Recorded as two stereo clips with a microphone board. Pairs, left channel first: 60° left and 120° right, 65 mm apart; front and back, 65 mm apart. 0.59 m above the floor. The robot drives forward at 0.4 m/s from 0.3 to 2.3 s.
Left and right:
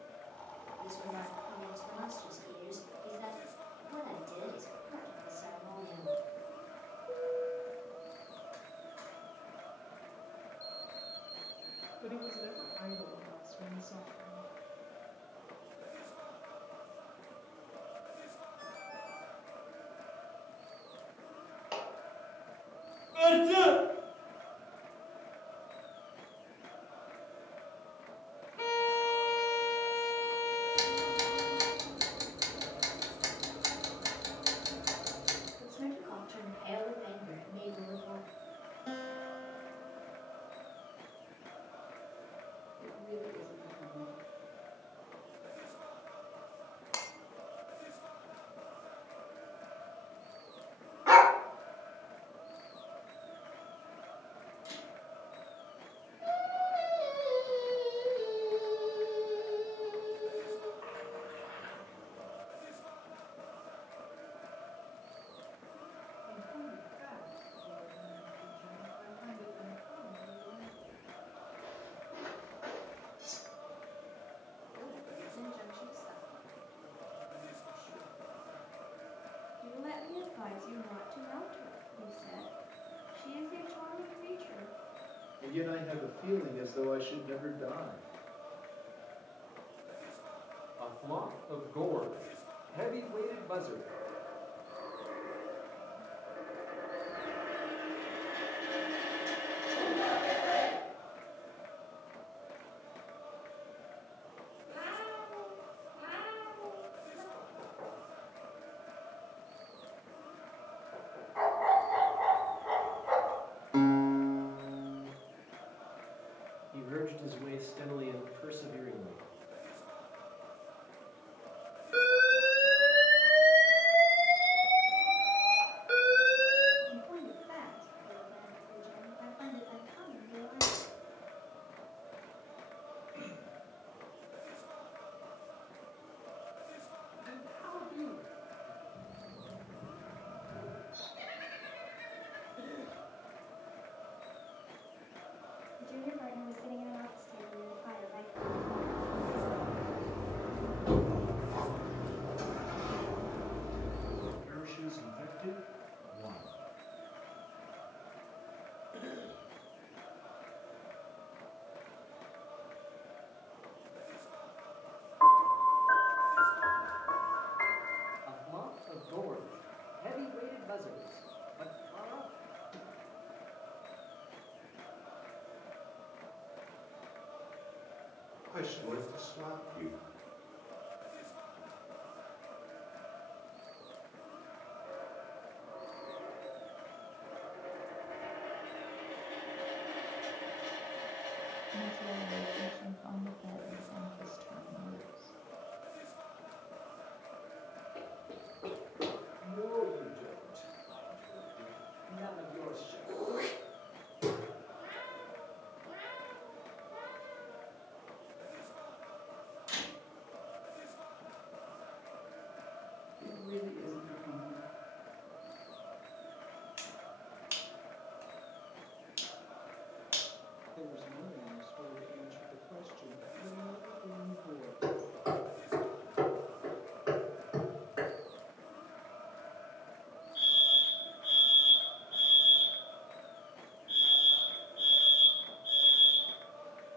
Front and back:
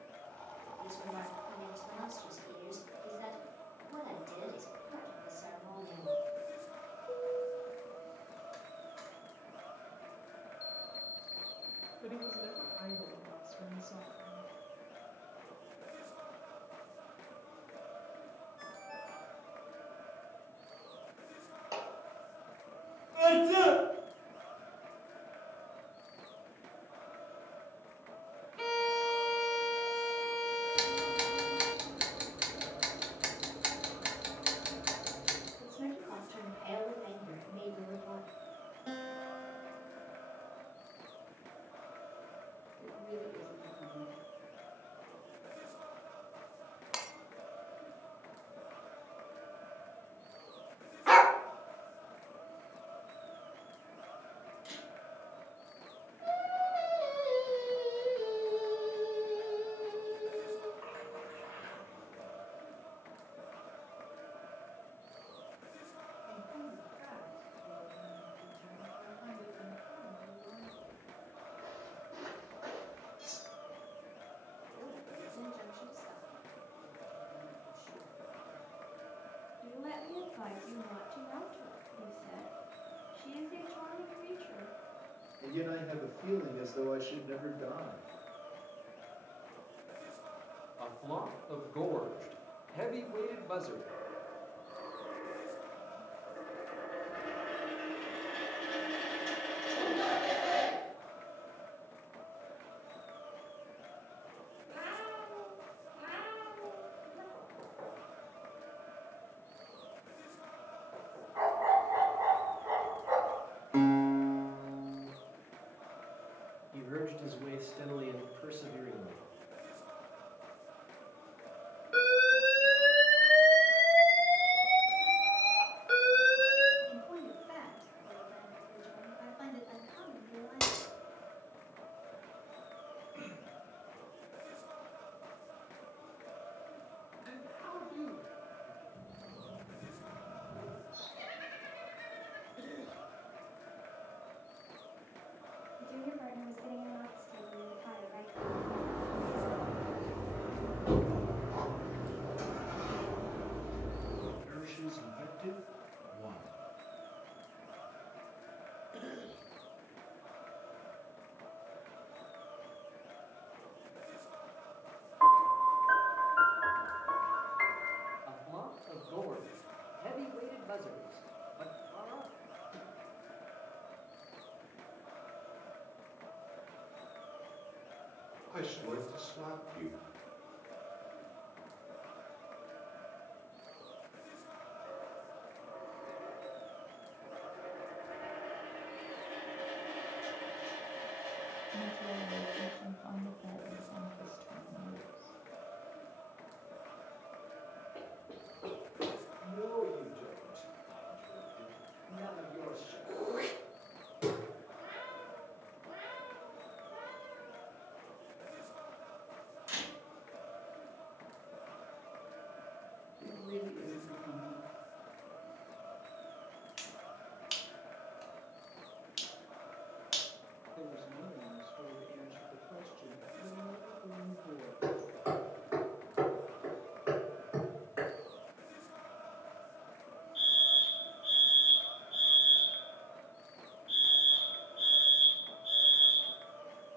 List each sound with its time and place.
0.8 s a woman speaking: 135° right, 1.0 m; by 6.2 s 155° right, 1.4 m
6.0 s a chime: 90° right, 1.0 m
10.6 s an alarm clock: 115° left, 0.6 m
12.0 s a woman speaking: 20° left, 0.6 m
18.6 s a ringtone: 95° right, 1.2 m
21.7 s a clap: 160° left, 1.8 m
23.1 s a scream: 165° left, 1.9 m
28.6 s a violin: 95° left, 0.5 m
30.8 s ticking: 105° right, 0.6 m
35.6 s a woman speaking: 130° right, 2.5 m
38.9 s a guitar: 125° left, 0.7 m
42.8 s a woman speaking: 90° right, 1.3 m
46.9 s breaking glass: 100° left, 0.5 m
51.1 s a dog barking: 90° right, 0.6 m
54.6 s a camera shutter: 100° right, 1.9 m
56.2 s singing: 120° right, 2.5 m
60.8 s a splash: 135° right, 1.8 m
66.2 s a woman speaking: 150° right, 1.7 m
70.6 s footsteps: 120° left, 1.0 m; by 73.1 s 155° right, 1.9 m
73.2 s cutlery clinking: 100° right, 1.4 m
74.8 s a woman speaking: 170° left, 1.7 m
79.6 s a woman speaking: 5° right, 0.9 m
85.4 s a man speaking: 175° right, 1.0 m
90.8 s a man speaking: 80° right, 0.8 m
93.9 s a dropped coin: 75° right, 2 m
99.7 s a shout: 85° left, 0.7 m
104.7 s a cat meowing: 135° right, 1.4 m
107.3 s knocking: 95° right, 1.6 m
111.3 s a dog barking: 155° left, 1.0 m
113.7 s a guitar: 130° right, 0.6 m
116.7 s a man speaking: 150° right, 0.7 m
121.9 s an alarm: 70° right, 2 m
126.8 s a woman speaking: 85° right, 1.5 m
130.6 s breaking glass: 80° left, 0.6 m
133.1 s throat clearing: 145° right, 1.8 m
137.2 s a woman speaking: 35° left, 1.1 m
138.9 s breathing: 110° left, 0.8 m
140.9 s laughter: 165° right, 1.9 m
142.6 s a cough: 35° left, 0.6 m
145.8 s a woman speaking: 145° left, 1.3 m
148.3 s a door slam: 125° right, 1.7 m
154.4 s a man speaking: 115° left, 1.4 m
158.9 s a cough: 115° right, 0.6 m
165.2 s a piano: 95° left, 0.9 m
168.2 s a man speaking: 130° right, 0.8 m
172.7 s a microwave: 145° left, 1.0 m
178.5 s a man speaking: 110° right, 0.9 m
184.8 s a dropped coin: 140° right, 2.5 m
191.7 s a woman speaking: 5° right, 0.6 m
197.9 s running footsteps: 125° right, 2.5 m; by 199.1 s 110° right, 3 m
199.4 s a man speaking: 110° right, 2.5 m
203.1 s throat clearing: 105° right, 1.4 m
204.8 s a cat meowing: 155° right, 1.8 m
209.7 s a camera shutter: 135° right, 1.9 m
213.2 s a woman speaking: 155° right, 1.0 m
216.8 s a finger snap: 90° right, 1.0 m
220.8 s a woman speaking: 165° left, 0.5 m
224.8 s hammering: 125° right, 2.5 m
230.3 s a fire alarm: 95° right, 2.0 m